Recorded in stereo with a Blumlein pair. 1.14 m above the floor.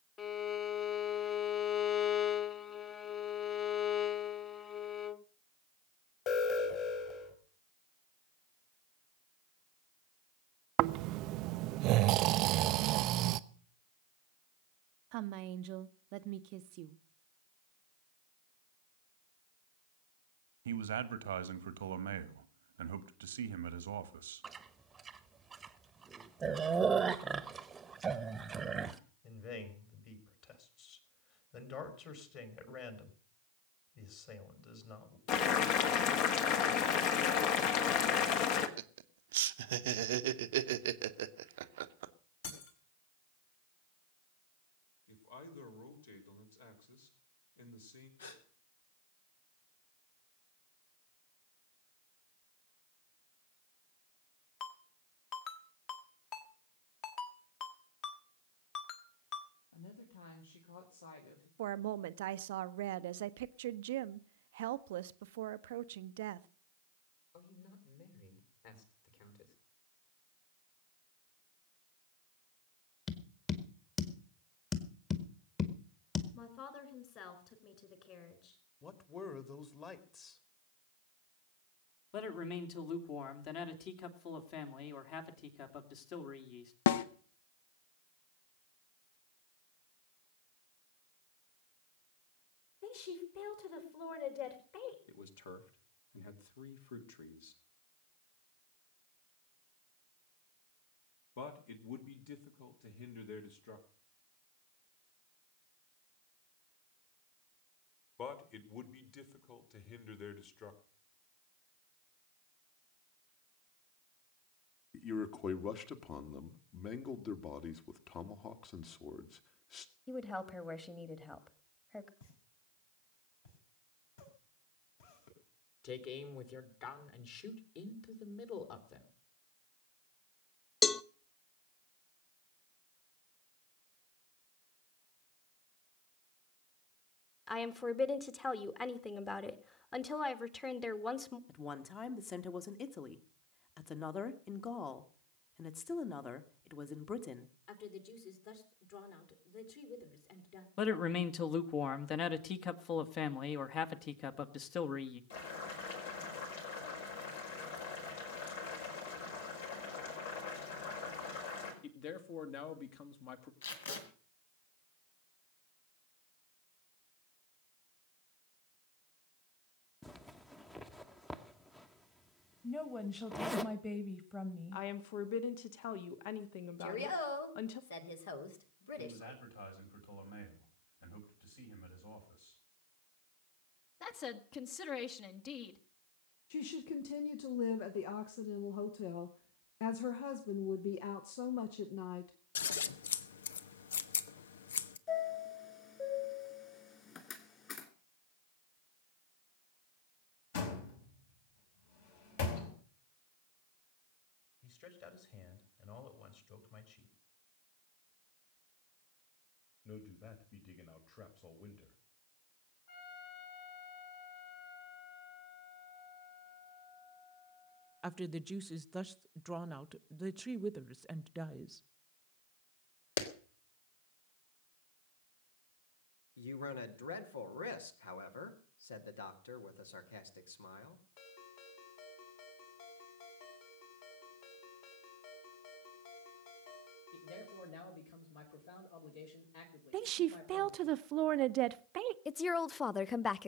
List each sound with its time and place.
0.2 s a violin: 20° left, 0.5 m
6.3 s an alarm: 30° left, 3 m
10.8 s snoring: 40° right, 0.6 m
15.1 s a woman speaking: 45° right, 0.8 m
20.6 s a man speaking: 60° right, 1.2 m
24.4 s chewing: 15° right, 1.2 m
29.2 s a man speaking: 40° left, 3.5 m
35.3 s boiling: 45° left, 1.5 m
38.8 s laughter: 55° right, 0.9 m
42.4 s breaking glass: 60° left, 5.5 m
45.1 s a man speaking: 65° left, 3.5 m
48.2 s a gasp: 65° left, 2 m
54.6 s a ringtone: 35° left, 1.7 m
59.7 s a woman speaking: 70° left, 2 m
61.6 s a woman speaking: 55° right, 0.7 m
67.3 s a man speaking: 50° left, 5 m
73.1 s tapping: 20° left, 1.7 m
76.3 s a woman speaking: 35° left, 4.5 m
78.8 s a man speaking: 25° left, 2 m
82.1 s a man speaking: 40° left, 2.5 m
86.9 s a snare drum: 60° left, 0.7 m
92.8 s a woman speaking: 45° left, 4.5 m
95.1 s a man speaking: 60° left, 2 m
101.4 s a man speaking: 55° left, 1.7 m
108.2 s a man speaking: 35° left, 2.5 m
114.9 s a man speaking: 30° left, 1.7 m
120.1 s a woman speaking: 10° left, 1.7 m
122.2 s a pop: 55° left, 4.5 m
125.8 s a man speaking: 40° left, 2.5 m
130.8 s a cowbell: 10° left, 0.5 m
137.5 s a woman speaking: 15° left, 1.5 m
141.5 s a woman speaking: 20° left, 1.5 m
147.7 s a woman speaking: 45° left, 3.5 m
150.8 s a man speaking: 35° left, 1.4 m
155.3 s boiling: 65° left, 5 m
161.8 s a man speaking: 40° left, 1.8 m
163.6 s tape being pulled: 70° left, 2.5 m
170.0 s a zipper: 5° left, 1.1 m
172.6 s a woman speaking: 10° left, 1.7 m
174.7 s a woman speaking: 50° left, 1.4 m
176.8 s a woman speaking: 65° left, 2.5 m
179.0 s a man speaking: 70° left, 6 m
184.0 s a woman speaking: 35° left, 1.5 m
186.5 s a woman speaking: 50° left, 1.1 m
192.6 s scissors: 65° left, 0.7 m
195.1 s a chime: 25° left, 3 m
200.5 s a door slam: 55° left, 4 m
204.6 s a man speaking: 40° left, 4 m
209.8 s a man speaking: 30° left, 2.5 m
212.9 s a trumpet: 50° left, 3 m
218.0 s a woman speaking: 5° right, 0.7 m
223.2 s a clap: 60° left, 1.7 m
226.4 s a man speaking: 70° left, 1.8 m
231.2 s a ringtone: 50° left, 5 m
237.1 s a man speaking: 60° left, 3 m
239.9 s a woman speaking: 35° right, 0.7 m
242.2 s a woman speaking: 20° left, 0.5 m